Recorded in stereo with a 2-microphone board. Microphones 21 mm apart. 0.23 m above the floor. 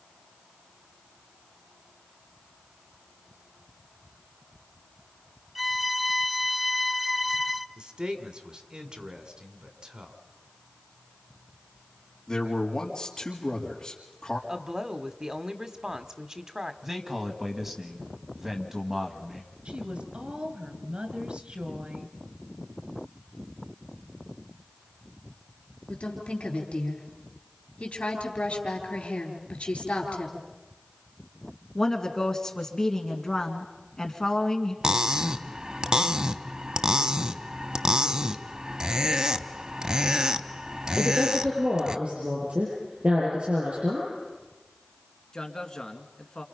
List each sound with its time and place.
5.5 s a violin: 10° right (ahead or behind), 0.7 m
7.8 s a man speaking: 50° right (ahead or behind), 2 m
12.3 s a man speaking: 30° left (ahead or behind), 5 m
14.5 s a woman speaking: 35° right (ahead or behind), 1.2 m
16.8 s a man speaking: 20° right (ahead or behind), 1.7 m
19.6 s a woman speaking: 65° right (ahead or behind), 2.5 m
25.9 s a woman speaking: 70° left (ahead or behind), 4 m
31.8 s a woman speaking: 25° left (ahead or behind), 2.5 m
34.8 s cutlery clinking: 40° right (ahead or behind), 0.7 m
41.0 s a woman speaking: 70° right (ahead or behind), 6.5 m
45.3 s a man speaking: 30° left (ahead or behind), 2.5 m